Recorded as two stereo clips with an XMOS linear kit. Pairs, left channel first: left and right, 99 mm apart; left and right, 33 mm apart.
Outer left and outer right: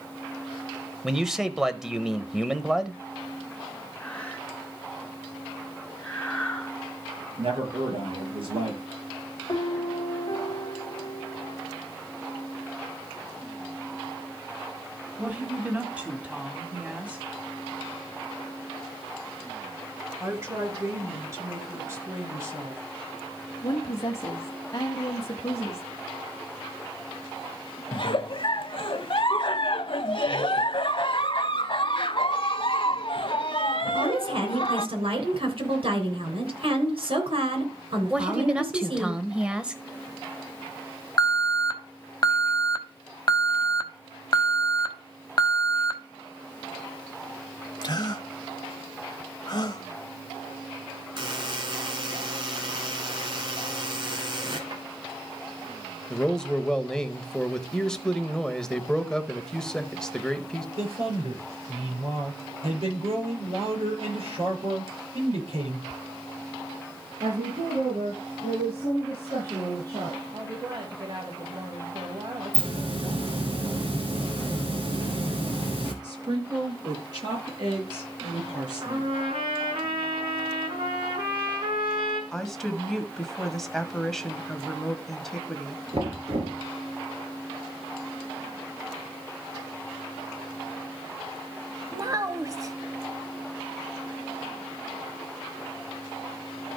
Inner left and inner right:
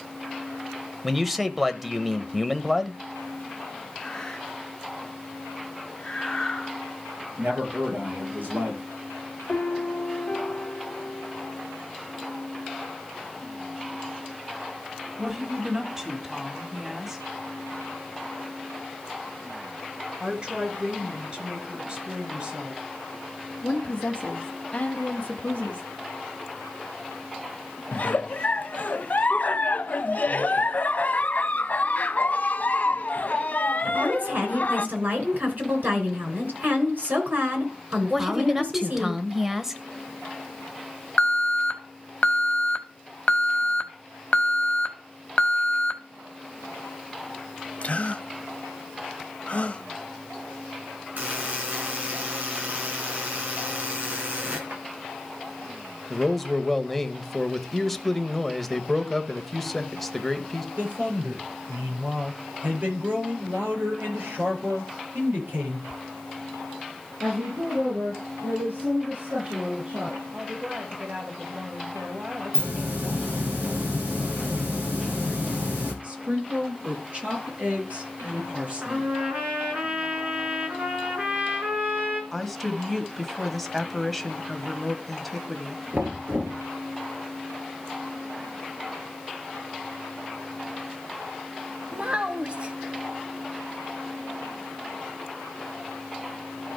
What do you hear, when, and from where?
1.0 s a man speaking: 5° right (ahead or behind), 0.9 m
4.0 s breathing: 15° left (ahead or behind), 2 m
7.4 s a man speaking: 60° right (ahead or behind), 6 m
9.5 s a piano: 50° left (ahead or behind), 1.3 m
15.2 s a woman speaking: 10° right (ahead or behind), 2 m
20.2 s a woman speaking: 30° right (ahead or behind), 5 m
23.6 s a woman speaking: 40° left (ahead or behind), 1.5 m
27.9 s a giggle: 60° left (ahead or behind), 0.6 m
33.9 s a woman speaking: 70° right (ahead or behind), 3.5 m
38.1 s a woman speaking: 10° right (ahead or behind), 0.9 m
41.2 s an alarm: 45° left (ahead or behind), 1.2 m
47.8 s a gasp: 45° left (ahead or behind), 0.8 m
51.2 s a buzzer: 55° right (ahead or behind), 3 m
54.7 s a drawer: 50° right (ahead or behind), 8.5 m
56.1 s a man speaking: 5° left (ahead or behind), 1.0 m
60.8 s a man speaking: 70° right (ahead or behind), 6 m
65.9 s whispering: 10° right (ahead or behind), 2 m
67.2 s a woman speaking: 40° right (ahead or behind), 7 m
70.3 s a woman speaking: 50° right (ahead or behind), 1.8 m
72.5 s a hiss: 75° right (ahead or behind), 8 m
76.0 s a woman speaking: 45° right (ahead or behind), 5.5 m
78.8 s a trumpet: 50° right (ahead or behind), 4.5 m
82.3 s a woman speaking: 5° left (ahead or behind), 1.4 m
85.9 s knocking: 80° right, 3 m
91.9 s a child speaking: 35° right (ahead or behind), 0.8 m